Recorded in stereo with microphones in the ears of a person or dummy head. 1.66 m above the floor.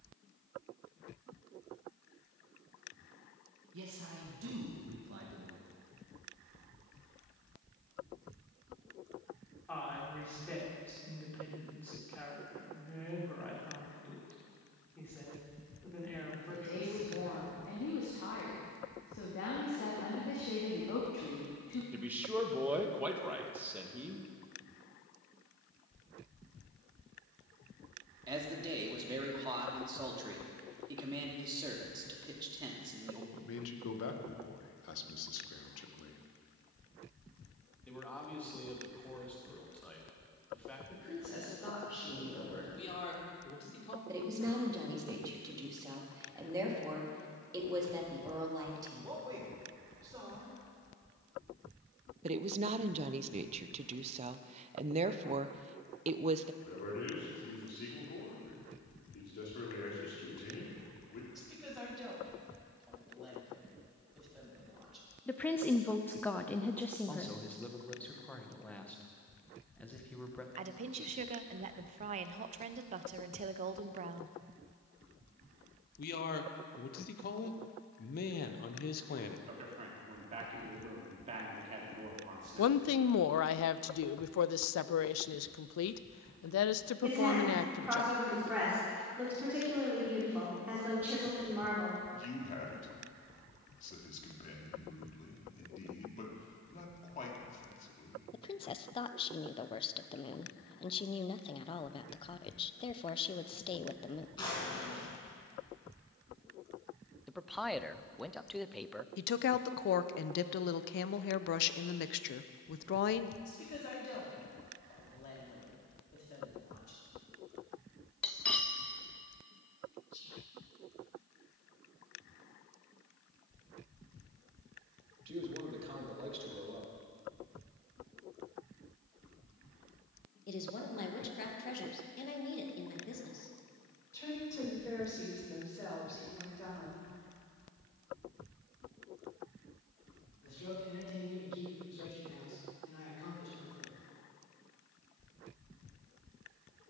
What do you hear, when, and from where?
3.7 s a man speaking: 80° right, 1.8 m
9.7 s a woman speaking: 5° left (ahead or behind), 5.5 m
16.5 s a woman speaking: 60° left (ahead or behind), 2.5 m
21.9 s a man speaking: 10° right (ahead or behind), 2.0 m
28.3 s a man speaking: 25° right (ahead or behind), 3 m
33.3 s a man speaking: 80° left, 1.8 m
37.9 s a man speaking: 5° left (ahead or behind), 3 m
40.9 s a woman speaking: 15° left (ahead or behind), 4.5 m
42.7 s a man speaking: 35° left (ahead or behind), 4 m
44.1 s a woman speaking: 20° right (ahead or behind), 3.5 m
49.0 s a man speaking: 20° right (ahead or behind), 6 m
52.2 s a woman speaking: 35° right (ahead or behind), 0.8 m
56.6 s a man speaking: 50° left (ahead or behind), 5 m
61.4 s a woman speaking: centre (ahead or behind), 7.5 m
65.3 s a woman speaking: 5° left (ahead or behind), 0.7 m
67.1 s a man speaking: 5° left (ahead or behind), 1.7 m
70.6 s a woman speaking: 40° right (ahead or behind), 0.8 m
76.0 s a man speaking: 50° left (ahead or behind), 1.3 m
79.5 s a man speaking: 40° right (ahead or behind), 3.5 m
82.6 s a woman speaking: 80° left, 0.5 m
87.0 s a woman speaking: 10° right (ahead or behind), 4.5 m
92.1 s a man speaking: 40° left (ahead or behind), 3 m
98.3 s a woman speaking: 25° left (ahead or behind), 0.8 m
104.4 s a drawer: 25° left (ahead or behind), 6 m
107.3 s a man speaking: centre (ahead or behind), 0.5 m
109.2 s a woman speaking: 60° left (ahead or behind), 0.7 m
113.5 s a woman speaking: 45° left (ahead or behind), 4 m
118.2 s cutlery clinking: 5° left (ahead or behind), 0.9 m
120.1 s whispering: 35° left (ahead or behind), 5.5 m
125.3 s a man speaking: 30° right (ahead or behind), 3 m
130.5 s a woman speaking: 50° left (ahead or behind), 2 m
134.1 s a woman speaking: 15° left (ahead or behind), 7.5 m
140.4 s a man speaking: 75° left (ahead or behind), 5 m